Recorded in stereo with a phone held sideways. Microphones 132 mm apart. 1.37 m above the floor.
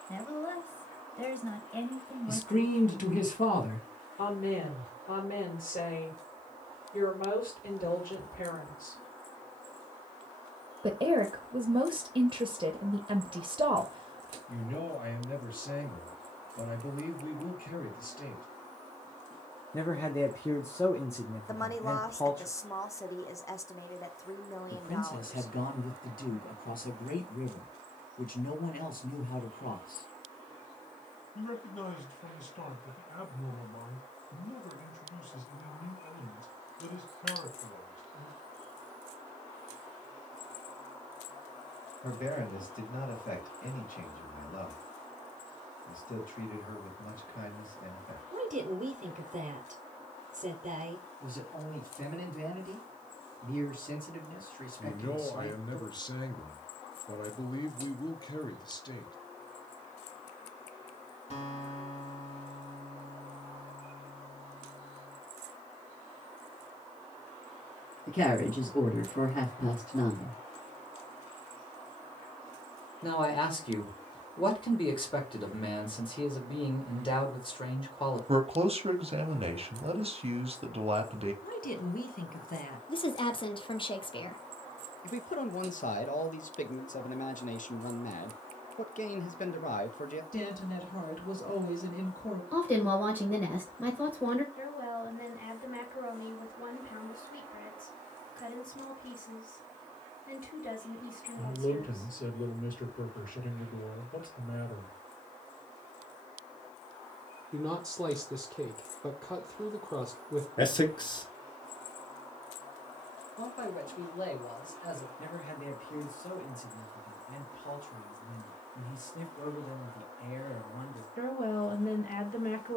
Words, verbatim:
Nevertheless, there is not anything. He screamed to his father. Amen. Amen, saying, Your most indulgent parents. But Eric was most interested in the empty stall. You know I am never sanguine, but I believe we will carry the state. Never had they appeared so insignificant. The money lost at the small city is estimated at three million dollars. The princess had gone with the duke across a great river, which no one else knew how to cross. He recognized from the start that the abnormal mind never introduces any new element that is characterized. Her barrenness did not affect any change in my love. I still treated her with much kindness and affection. Why didn't we think of that? Said they. Was it only feminine vanity? Mere sensitiveness, respect? You know I am never sanguine, but I believe we will carry the state. The carriage is ordered for half past nine. Now I ask you, what can be expected of man since he is a being endowed with strange qualities? For a closer examination, let us use the dilapidated... Why didn't we think of that? This is absent from Shakespeare. If we put on one side all these figments of an imagination run mad, what gain has been derived for Jeff? Danton at heart was always an incorrigible. Often while watching The Nest, my thoughts wandered farewell and then add the macaroni with one pound of sweetbreads, cut in small pieces, and two dozen Eastern oysters. Lilton, said little Mister Perker, shutting the door. What's the matter? Do not slice this cake, but cut through the crust with Essex. What by which we lay was, as if never had they appeared so insignificant and paltry as Linda, when he sniffed over them with the air of wonder. Farewell, and then add the macaroni.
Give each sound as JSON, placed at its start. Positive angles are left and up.
{"t": 0.1, "sound": "a woman speaking", "side_deg": 15, "distance_m": 1.1}
{"t": 2.3, "sound": "a man speaking", "side_deg": 70, "distance_m": 1.3}
{"t": 4.2, "sound": "a woman speaking", "side_deg": 80, "distance_m": 2.0}
{"t": 10.8, "sound": "a woman speaking", "side_deg": -30, "distance_m": 0.6}
{"t": 14.5, "sound": "a man speaking", "side_deg": 80, "distance_m": 2.5}
{"t": 19.7, "sound": "a man speaking", "side_deg": 20, "distance_m": 0.5}
{"t": 21.5, "sound": "a woman speaking", "side_deg": 20, "distance_m": 0.6}
{"t": 24.7, "sound": "a man speaking", "side_deg": 85, "distance_m": 1.2}
{"t": 31.4, "sound": "a man speaking", "side_deg": 60, "distance_m": 1.8}
{"t": 37.3, "sound": "dripping", "side_deg": 5, "distance_m": 0.6}
{"t": 42.0, "sound": "a man speaking", "side_deg": 70, "distance_m": 1.8}
{"t": 48.3, "sound": "a woman speaking", "side_deg": -60, "distance_m": 0.8}
{"t": 51.2, "sound": "a man speaking", "side_deg": 85, "distance_m": 2.0}
{"t": 54.8, "sound": "a man speaking", "side_deg": 30, "distance_m": 0.8}
{"t": 61.3, "sound": "a guitar", "side_deg": 50, "distance_m": 2.0}
{"t": 68.1, "sound": "a woman speaking", "side_deg": 80, "distance_m": 1.4}
{"t": 73.0, "sound": "a man speaking", "side_deg": 35, "distance_m": 1.3}
{"t": 78.3, "sound": "a man speaking", "side_deg": -45, "distance_m": 0.8}
{"t": 81.4, "sound": "a woman speaking", "side_deg": 90, "distance_m": 0.9}
{"t": 82.9, "sound": "a woman speaking", "side_deg": 35, "distance_m": 0.7}
{"t": 85.0, "sound": "a man speaking", "side_deg": 65, "distance_m": 0.6}
{"t": 90.3, "sound": "a woman speaking", "side_deg": 90, "distance_m": 1.7}
{"t": 92.5, "sound": "a woman speaking", "side_deg": 15, "distance_m": 1.1}
{"t": 94.6, "sound": "a woman speaking", "side_deg": 80, "distance_m": 2.0}
{"t": 101.4, "sound": "a man speaking", "side_deg": 75, "distance_m": 1.9}
{"t": 107.5, "sound": "a man speaking", "side_deg": 5, "distance_m": 0.6}
{"t": 110.6, "sound": "a man speaking", "side_deg": 35, "distance_m": 0.9}
{"t": 113.4, "sound": "a man speaking", "side_deg": 65, "distance_m": 1.7}
{"t": 115.2, "sound": "a man speaking", "side_deg": 65, "distance_m": 1.5}
{"t": 121.2, "sound": "a woman speaking", "side_deg": 70, "distance_m": 1.1}